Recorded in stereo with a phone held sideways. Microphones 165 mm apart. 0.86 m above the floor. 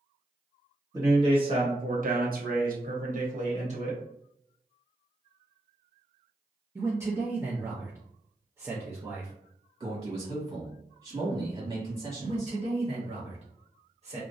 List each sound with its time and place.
0.9 s a man speaking: 20° right (ahead or behind), 0.8 m; by 4.0 s 45° right (ahead or behind), 1.3 m
6.8 s a man speaking: 15° right (ahead or behind), 0.5 m
9.8 s a man speaking: 35° right (ahead or behind), 1.4 m
12.2 s a man speaking: 40° right (ahead or behind), 1.1 m